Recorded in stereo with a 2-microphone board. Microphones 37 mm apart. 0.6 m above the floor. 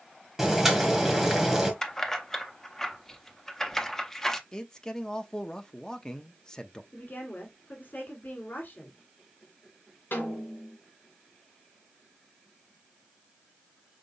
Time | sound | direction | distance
0.4 | boiling | 10° right (ahead or behind) | 1.5 m
1.8 | keys jangling | 15° left (ahead or behind) | 0.7 m
4.5 | a man speaking | 20° left (ahead or behind) | 0.6 m
6.9 | a woman speaking | 60° left (ahead or behind) | 2 m
10.1 | a snare drum | 60° left (ahead or behind) | 3 m